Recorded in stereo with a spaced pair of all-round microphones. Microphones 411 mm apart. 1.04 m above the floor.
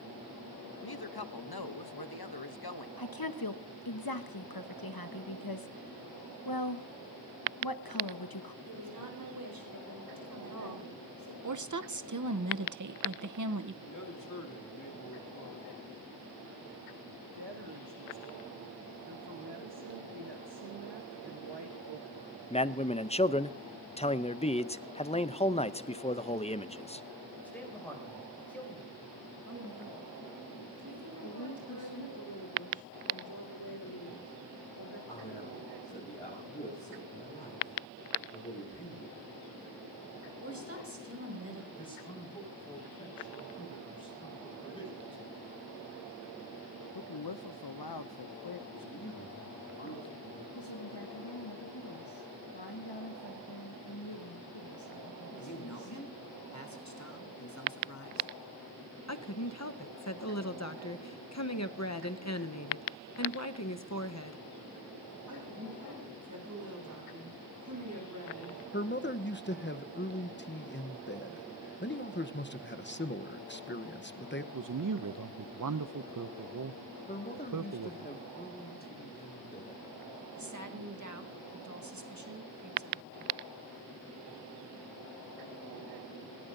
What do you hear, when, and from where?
0.8 s a woman speaking: 60° left (ahead or behind), 0.9 m
3.0 s a woman speaking: 55° left (ahead or behind), 1.1 m
8.7 s a woman speaking: 55° right (ahead or behind), 5 m
11.4 s a woman speaking: 45° right (ahead or behind), 0.8 m
13.8 s a man speaking: 45° left (ahead or behind), 2.5 m
17.4 s a woman speaking: 75° right (ahead or behind), 1.3 m
22.5 s a man speaking: 15° left (ahead or behind), 0.5 m
27.4 s a man speaking: 5° left (ahead or behind), 6.5 m
29.5 s a woman speaking: 45° right (ahead or behind), 7.5 m
31.2 s a woman speaking: 75° left (ahead or behind), 2.5 m
35.1 s a man speaking: 10° left (ahead or behind), 7 m
40.4 s a woman speaking: 35° right (ahead or behind), 5.5 m
41.8 s a man speaking: 10° left (ahead or behind), 5 m
47.0 s a man speaking: 65° left (ahead or behind), 0.5 m
48.7 s a man speaking: 25° left (ahead or behind), 7 m
50.5 s a woman speaking: 75° left (ahead or behind), 1.4 m
55.4 s a man speaking: 40° left (ahead or behind), 3.5 m
59.1 s a woman speaking: 40° left (ahead or behind), 0.9 m
65.3 s a woman speaking: 45° right (ahead or behind), 9 m
68.7 s a man speaking: 25° left (ahead or behind), 0.8 m
74.5 s a man speaking: 50° right (ahead or behind), 0.5 m
77.1 s a man speaking: 20° left (ahead or behind), 2.0 m
80.3 s a woman speaking: 45° right (ahead or behind), 2 m